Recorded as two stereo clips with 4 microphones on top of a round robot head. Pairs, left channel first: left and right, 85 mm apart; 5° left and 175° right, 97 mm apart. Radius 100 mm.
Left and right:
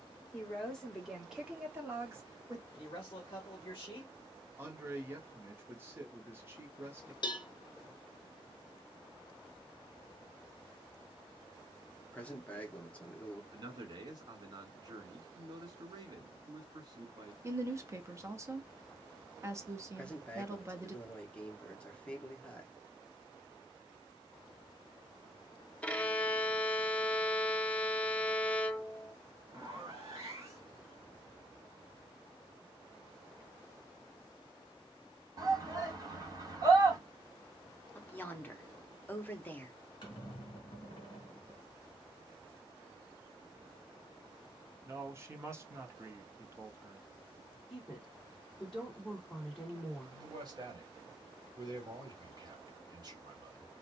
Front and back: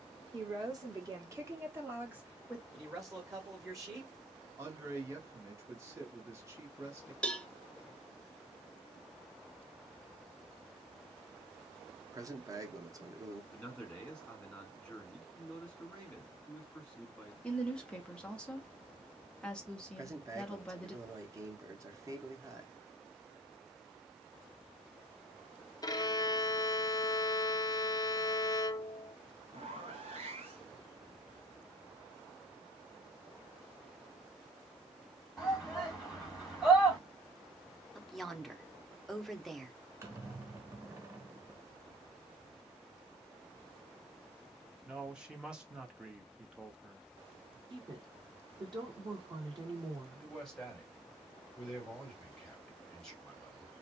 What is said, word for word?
He rose and began kicking at the logs with... Can you wrestle a couple of your sheep? Andrei Yefimych would sit with his cheek resting. Present bagnotes on it. In other days, Avenant journeyed, noticed a raven who was pursued by... In the newspapers also? Asked Lucien, nettled by the... Illinois game birds are fatally high. Yonder, over there. No, she must not grieve, he told her. Keep it, but don't work on it anymore. The West Attic, where they have always been kept, answered my mother.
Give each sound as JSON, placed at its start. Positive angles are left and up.
{"t": 0.3, "sound": "a woman speaking", "azimuth_deg": 160, "distance_m": 1.7}
{"t": 2.7, "sound": "a man speaking", "azimuth_deg": 135, "distance_m": 1.1}
{"t": 4.6, "sound": "a man speaking", "azimuth_deg": -135, "distance_m": 0.9}
{"t": 7.2, "sound": "a cowbell", "azimuth_deg": 80, "distance_m": 0.6}
{"t": 12.1, "sound": "a man speaking", "azimuth_deg": 155, "distance_m": 0.9}
{"t": 13.5, "sound": "a man speaking", "azimuth_deg": -75, "distance_m": 1.9}
{"t": 17.4, "sound": "a woman speaking", "azimuth_deg": -70, "distance_m": 0.9}
{"t": 20.0, "sound": "a man speaking", "azimuth_deg": 160, "distance_m": 0.9}
{"t": 25.8, "sound": "a violin", "azimuth_deg": 20, "distance_m": 0.5}
{"t": 29.5, "sound": "a zipper", "azimuth_deg": -155, "distance_m": 0.7}
{"t": 35.4, "sound": "a shout", "azimuth_deg": -85, "distance_m": 1.8}
{"t": 38.0, "sound": "a woman speaking", "azimuth_deg": 90, "distance_m": 0.8}
{"t": 40.0, "sound": "a squeak", "azimuth_deg": 130, "distance_m": 1.5}
{"t": 44.9, "sound": "a man speaking", "azimuth_deg": -105, "distance_m": 0.9}
{"t": 47.7, "sound": "a woman speaking", "azimuth_deg": 175, "distance_m": 1.9}
{"t": 50.1, "sound": "a man speaking", "azimuth_deg": -80, "distance_m": 1.6}